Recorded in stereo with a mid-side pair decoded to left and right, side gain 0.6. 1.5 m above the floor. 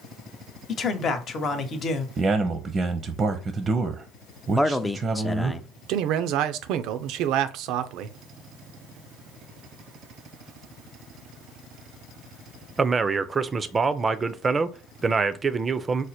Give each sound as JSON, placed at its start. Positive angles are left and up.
{"t": 0.7, "sound": "a man speaking", "azimuth_deg": 40, "distance_m": 1.1}
{"t": 2.2, "sound": "a man speaking", "azimuth_deg": -30, "distance_m": 0.7}
{"t": 4.5, "sound": "a man speaking", "azimuth_deg": 5, "distance_m": 0.6}
{"t": 5.9, "sound": "a man speaking", "azimuth_deg": -65, "distance_m": 0.6}
{"t": 12.8, "sound": "a man speaking", "azimuth_deg": -25, "distance_m": 0.6}